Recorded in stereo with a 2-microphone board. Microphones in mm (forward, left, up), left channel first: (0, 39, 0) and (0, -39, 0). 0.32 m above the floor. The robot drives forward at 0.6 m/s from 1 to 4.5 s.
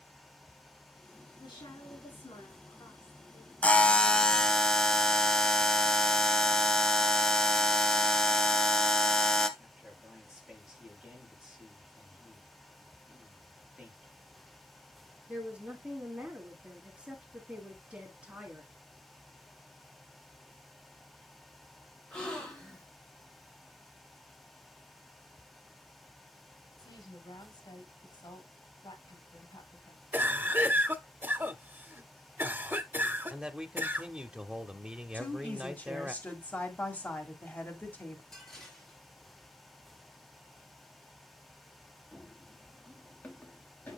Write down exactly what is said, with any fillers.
The shadow of a smile crossed. There was nothing the matter with them except that they were dead tired. Using the brown scope with salt, black pepper and paprika. And that we continue to hold a meeting every Two night there. Two easy chairs stood side by side at the head of the table.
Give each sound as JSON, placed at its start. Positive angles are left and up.
{"t": 1.4, "sound": "a woman speaking", "side_deg": 65, "distance_m": 4.0}
{"t": 3.6, "sound": "a buzzer", "side_deg": 15, "distance_m": 0.6}
{"t": 9.6, "sound": "a man speaking", "side_deg": -5, "distance_m": 6.5}
{"t": 15.3, "sound": "a woman speaking", "side_deg": -15, "distance_m": 3.0}
{"t": 22.1, "sound": "a gasp", "side_deg": 10, "distance_m": 4.5}
{"t": 26.8, "sound": "a woman speaking", "side_deg": 60, "distance_m": 2.5}
{"t": 30.1, "sound": "a cough", "side_deg": -25, "distance_m": 1.0}
{"t": 33.3, "sound": "a man speaking", "side_deg": -10, "distance_m": 1.0}
{"t": 35.1, "sound": "a woman speaking", "side_deg": 20, "distance_m": 2.0}
{"t": 38.3, "sound": "dishes clattering", "side_deg": 5, "distance_m": 3.5}
{"t": 42.1, "sound": "running footsteps", "side_deg": -5, "distance_m": 1.7}